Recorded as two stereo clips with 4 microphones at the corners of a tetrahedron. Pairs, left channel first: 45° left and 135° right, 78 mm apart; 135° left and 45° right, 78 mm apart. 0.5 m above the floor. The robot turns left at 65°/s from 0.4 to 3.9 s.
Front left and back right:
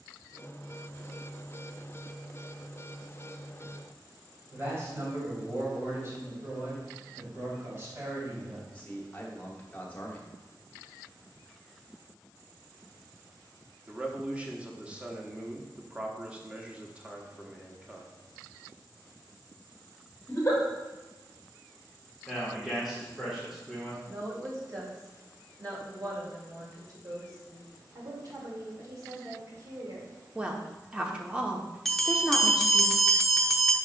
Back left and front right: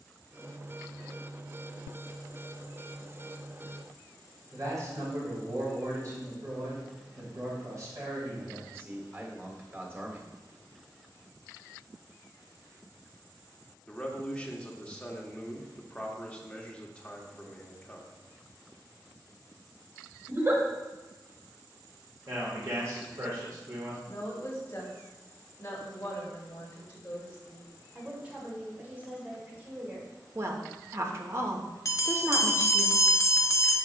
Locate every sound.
4.5 s a man speaking: 80° right, 3 m
8.7 s a man speaking: 10° right, 1.4 m
13.9 s a man speaking: 175° right, 0.9 m
20.3 s a giggle: 5° right, 1.9 m
22.3 s a man speaking: 50° right, 1.3 m
24.1 s a woman speaking: 170° right, 2.5 m
27.9 s a woman speaking: 105° right, 1.8 m
30.4 s a woman speaking: 65° right, 0.9 m
31.9 s a bell: 130° left, 0.7 m